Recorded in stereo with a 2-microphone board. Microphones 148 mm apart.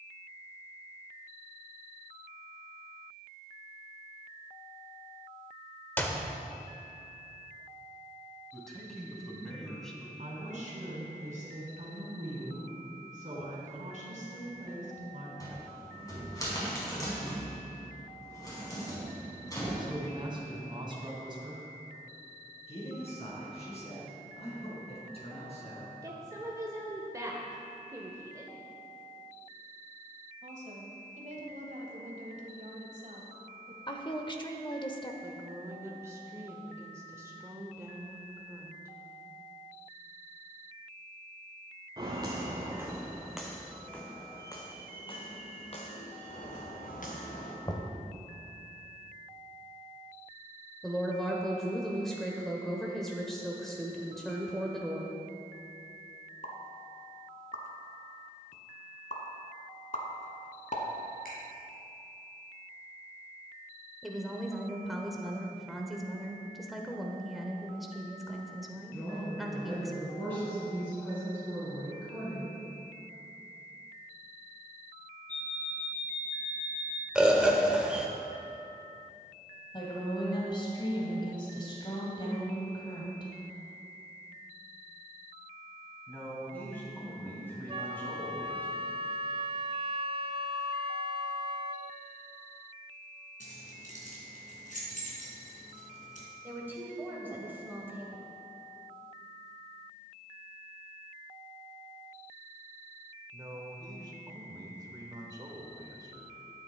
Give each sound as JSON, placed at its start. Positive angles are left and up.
{"t": 6.0, "sound": "a clap", "side_deg": 10, "distance_m": 1.1}
{"t": 8.5, "sound": "a man speaking", "side_deg": 0, "distance_m": 2.5}
{"t": 10.2, "sound": "a woman speaking", "side_deg": -50, "distance_m": 3.5}
{"t": 15.4, "sound": "a cupboard door", "side_deg": 20, "distance_m": 4.0}
{"t": 19.8, "sound": "a man speaking", "side_deg": -30, "distance_m": 2.5}
{"t": 22.7, "sound": "a man speaking", "side_deg": 40, "distance_m": 4.0}
{"t": 26.0, "sound": "a woman speaking", "side_deg": -20, "distance_m": 1.0}
{"t": 30.4, "sound": "a woman speaking", "side_deg": -55, "distance_m": 2.0}
{"t": 33.9, "sound": "a woman speaking", "side_deg": 30, "distance_m": 0.9}
{"t": 35.2, "sound": "a woman speaking", "side_deg": -20, "distance_m": 1.1}
{"t": 42.0, "sound": "footsteps", "side_deg": -30, "distance_m": 1.9}
{"t": 47.6, "sound": "knocking", "side_deg": 25, "distance_m": 0.9}
{"t": 50.8, "sound": "a woman speaking", "side_deg": 0, "distance_m": 1.0}
{"t": 56.4, "sound": "a pop", "side_deg": 50, "distance_m": 1.4}
{"t": 61.2, "sound": "a finger snap", "side_deg": 70, "distance_m": 3.5}
{"t": 64.0, "sound": "a woman speaking", "side_deg": 0, "distance_m": 1.2}
{"t": 68.9, "sound": "a woman speaking", "side_deg": 15, "distance_m": 3.5}
{"t": 75.3, "sound": "an alarm clock", "side_deg": 10, "distance_m": 2.5}
{"t": 77.2, "sound": "a bird", "side_deg": -5, "distance_m": 1.1}
{"t": 79.7, "sound": "a woman speaking", "side_deg": 30, "distance_m": 1.9}
{"t": 86.1, "sound": "a man speaking", "side_deg": 15, "distance_m": 3.0}
{"t": 87.7, "sound": "a flute", "side_deg": -35, "distance_m": 0.8}
{"t": 93.4, "sound": "keys jangling", "side_deg": 55, "distance_m": 2.5}
{"t": 96.4, "sound": "a woman speaking", "side_deg": -10, "distance_m": 2.0}
{"t": 103.3, "sound": "a man speaking", "side_deg": -25, "distance_m": 1.2}